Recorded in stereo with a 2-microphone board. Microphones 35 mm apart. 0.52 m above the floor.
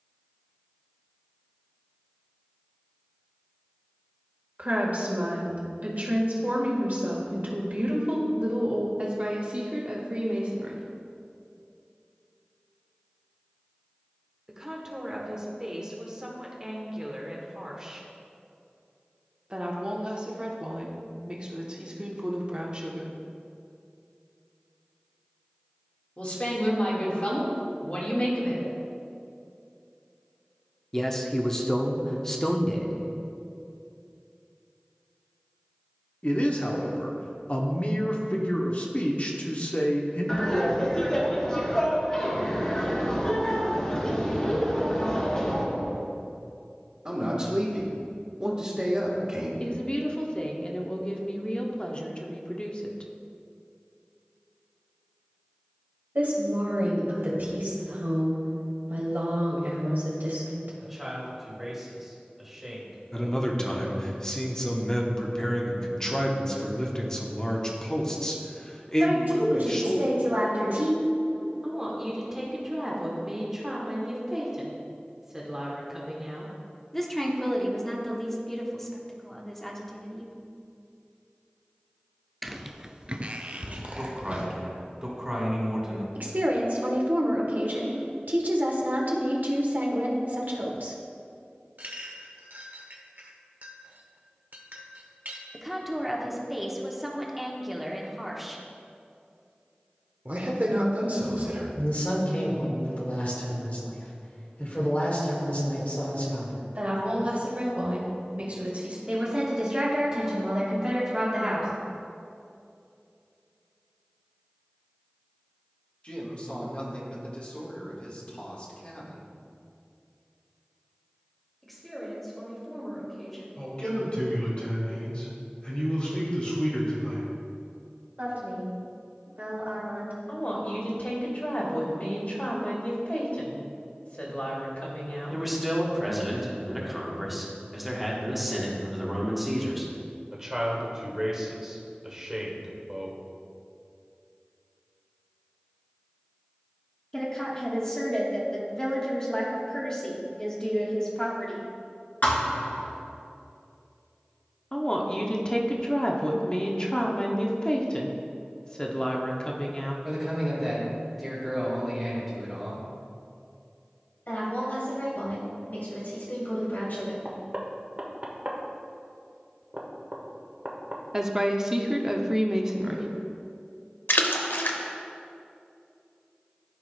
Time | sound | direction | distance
4.6 | a woman speaking | 50° right (ahead or behind) | 1.7 m
9.0 | a woman speaking | 35° right (ahead or behind) | 0.8 m
14.5 | a woman speaking | 20° right (ahead or behind) | 1.1 m
19.5 | a woman speaking | 30° right (ahead or behind) | 1.0 m
26.2 | a woman speaking | 40° left (ahead or behind) | 1.6 m
30.9 | a man speaking | 10° left (ahead or behind) | 0.7 m
36.2 | a man speaking | 40° left (ahead or behind) | 0.8 m
40.3 | laughter | 20° left (ahead or behind) | 1.6 m
47.0 | a man speaking | 25° right (ahead or behind) | 1.4 m
49.6 | a woman speaking | 30° left (ahead or behind) | 0.8 m
56.1 | a woman speaking | 70° right (ahead or behind) | 2 m
60.8 | a man speaking | 10° right (ahead or behind) | 1.6 m
63.1 | a man speaking | 20° left (ahead or behind) | 0.9 m
69.0 | a woman speaking | 65° right (ahead or behind) | 2.5 m
71.6 | a woman speaking | 15° right (ahead or behind) | 1.1 m
76.9 | a woman speaking | 10° left (ahead or behind) | 0.9 m
82.4 | footsteps | centre (ahead or behind) | 0.6 m
84.0 | a man speaking | 15° right (ahead or behind) | 1.7 m
86.2 | a woman speaking | 55° right (ahead or behind) | 1.2 m
91.8 | a clink | 55° right (ahead or behind) | 0.9 m
95.5 | a woman speaking | 5° right (ahead or behind) | 0.8 m
100.2 | a man speaking | 50° right (ahead or behind) | 1.1 m
101.8 | a man speaking | 50° left (ahead or behind) | 1.7 m
106.8 | a woman speaking | 45° right (ahead or behind) | 2.5 m
109.1 | a woman speaking | 25° right (ahead or behind) | 1.2 m
116.0 | a man speaking | 40° left (ahead or behind) | 1.4 m
121.6 | a woman speaking | centre (ahead or behind) | 2 m
123.6 | a man speaking | 30° left (ahead or behind) | 2.5 m
128.2 | a woman speaking | 60° right (ahead or behind) | 2.5 m
130.3 | a woman speaking | 50° left (ahead or behind) | 2 m
135.3 | a man speaking | 5° right (ahead or behind) | 1.1 m
140.3 | a man speaking | 15° right (ahead or behind) | 1.4 m
147.1 | a woman speaking | 20° left (ahead or behind) | 1.2 m
152.2 | a thud | 45° left (ahead or behind) | 1.7 m
154.7 | a woman speaking | 25° left (ahead or behind) | 0.7 m
160.0 | a man speaking | 5° right (ahead or behind) | 2 m
164.3 | a woman speaking | 60° left (ahead or behind) | 2.5 m
167.2 | knocking | 45° right (ahead or behind) | 1.0 m
171.1 | a woman speaking | 15° right (ahead or behind) | 0.6 m
174.1 | a splash | 75° left (ahead or behind) | 0.6 m